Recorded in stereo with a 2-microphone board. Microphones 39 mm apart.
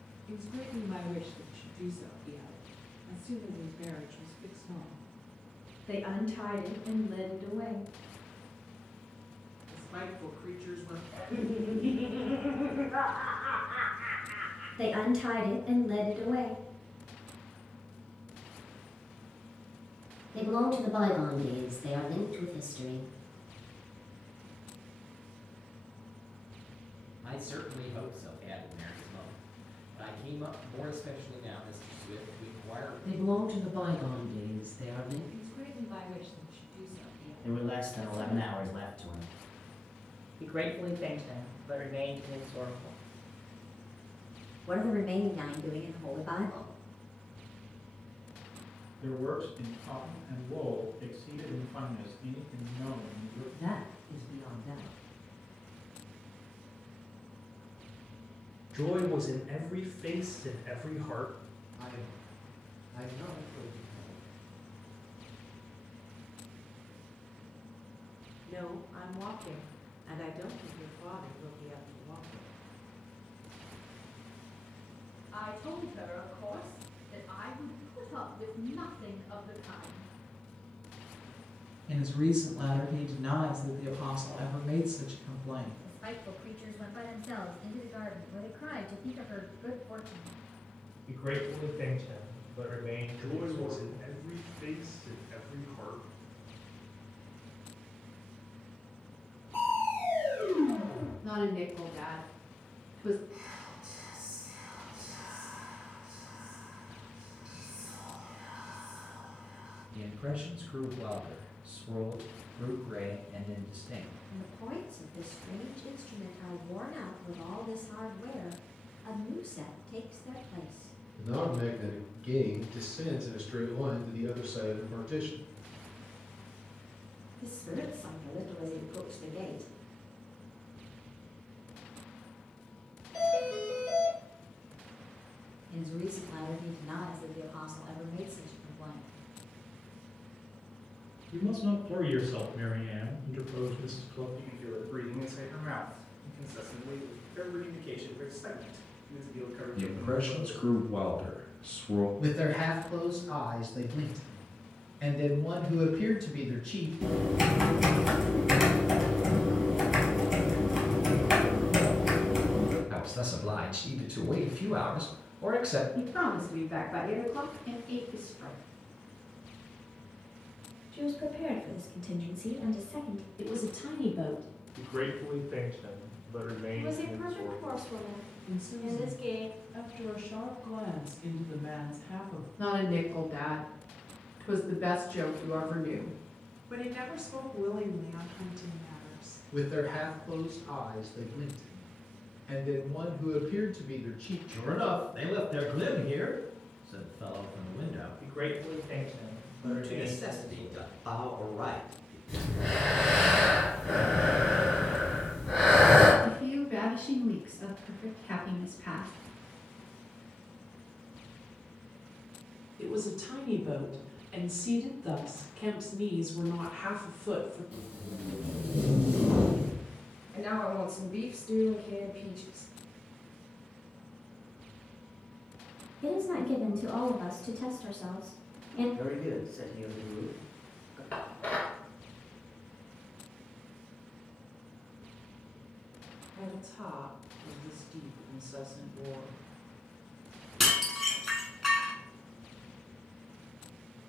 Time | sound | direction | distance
0.3 | a woman speaking | 10° right (ahead or behind) | 1.7 m
5.9 | a woman speaking | 30° left (ahead or behind) | 1.4 m
9.7 | a woman speaking | 10° right (ahead or behind) | 1.2 m
11.1 | laughter | centre (ahead or behind) | 1.8 m
14.8 | a woman speaking | 15° right (ahead or behind) | 1.4 m
20.3 | a woman speaking | 15° right (ahead or behind) | 1.5 m
27.2 | a man speaking | 25° right (ahead or behind) | 1.2 m
33.0 | a woman speaking | 45° right (ahead or behind) | 2.0 m
35.3 | a woman speaking | 20° right (ahead or behind) | 1.1 m
37.4 | a man speaking | 25° left (ahead or behind) | 1.5 m
40.4 | a man speaking | 20° right (ahead or behind) | 1.2 m
44.7 | a woman speaking | 25° left (ahead or behind) | 1.1 m
49.0 | a man speaking | 15° left (ahead or behind) | 2.0 m
53.5 | a woman speaking | 35° left (ahead or behind) | 1.8 m
58.7 | a man speaking | centre (ahead or behind) | 1.5 m
61.8 | a man speaking | 10° left (ahead or behind) | 1.4 m
68.5 | a woman speaking | 5° left (ahead or behind) | 1.3 m
75.3 | a woman speaking | 35° left (ahead or behind) | 1.2 m
81.9 | a woman speaking | 20° right (ahead or behind) | 1.2 m
85.8 | a woman speaking | 30° left (ahead or behind) | 1.3 m
91.1 | a man speaking | centre (ahead or behind) | 2.0 m
93.2 | a man speaking | 10° left (ahead or behind) | 1.2 m
99.5 | crushing | 50° left (ahead or behind) | 1.9 m
101.2 | a woman speaking | 15° left (ahead or behind) | 1.1 m
103.3 | whispering | 15° right (ahead or behind) | 1.2 m
109.9 | a man speaking | 30° right (ahead or behind) | 1.1 m
114.3 | a woman speaking | 30° left (ahead or behind) | 1.4 m
121.2 | a man speaking | 25° right (ahead or behind) | 1.9 m
127.4 | a woman speaking | 20° left (ahead or behind) | 1.4 m
133.1 | a doorbell | 5° right (ahead or behind) | 2.0 m
135.7 | a woman speaking | 25° right (ahead or behind) | 1.2 m
141.3 | a man speaking | 15° right (ahead or behind) | 1.9 m
144.4 | a man speaking | centre (ahead or behind) | 2.0 m
149.8 | a man speaking | 25° left (ahead or behind) | 1.1 m
152.2 | a man speaking | 15° left (ahead or behind) | 1.7 m
157.0 | typing on a keyboard | centre (ahead or behind) | 1.3 m
162.9 | a man speaking | 25° right (ahead or behind) | 1.2 m
165.9 | a woman speaking | 30° left (ahead or behind) | 1.7 m
170.9 | a woman speaking | 20° left (ahead or behind) | 1.7 m
173.4 | a woman speaking | 35° left (ahead or behind) | 1.8 m
174.8 | a man speaking | 30° right (ahead or behind) | 1.5 m
176.8 | a woman speaking | 10° right (ahead or behind) | 1.1 m
178.5 | a woman speaking | 35° left (ahead or behind) | 2 m
182.6 | a woman speaking | 45° left (ahead or behind) | 1.7 m
186.7 | a woman speaking | 20° right (ahead or behind) | 1.1 m
189.5 | a man speaking | 20° left (ahead or behind) | 1.5 m
194.5 | a man speaking | 25° right (ahead or behind) | 1.2 m
198.2 | a man speaking | 20° right (ahead or behind) | 1.8 m
199.6 | a man speaking | centre (ahead or behind) | 1.3 m
202.3 | breathing | 10° left (ahead or behind) | 2 m
206.2 | a woman speaking | 40° left (ahead or behind) | 1.9 m
212.8 | a woman speaking | 5° right (ahead or behind) | 1.5 m
217.7 | tape being pulled | 30° right (ahead or behind) | 1.9 m
220.3 | a woman speaking | 20° left (ahead or behind) | 1.7 m
226.0 | a woman speaking | 20° left (ahead or behind) | 1.6 m
229.0 | a man speaking | 20° left (ahead or behind) | 1.3 m
231.1 | dishes clattering | 35° left (ahead or behind) | 1.2 m
236.3 | a woman speaking | 20° right (ahead or behind) | 1.1 m
240.6 | dishes clattering | centre (ahead or behind) | 0.8 m